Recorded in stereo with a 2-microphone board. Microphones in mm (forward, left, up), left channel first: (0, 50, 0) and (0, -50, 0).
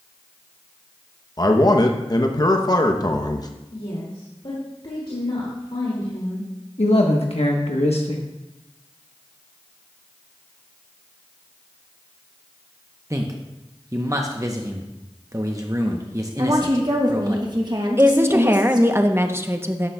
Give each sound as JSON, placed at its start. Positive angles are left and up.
{"t": 1.4, "sound": "a man speaking", "side_deg": 40, "distance_m": 0.8}
{"t": 3.7, "sound": "a woman speaking", "side_deg": 55, "distance_m": 2.5}
{"t": 6.8, "sound": "a man speaking", "side_deg": 80, "distance_m": 1.2}
{"t": 13.1, "sound": "a man speaking", "side_deg": -30, "distance_m": 0.7}
{"t": 16.4, "sound": "a woman speaking", "side_deg": -45, "distance_m": 1.2}
{"t": 18.0, "sound": "a woman speaking", "side_deg": -25, "distance_m": 0.7}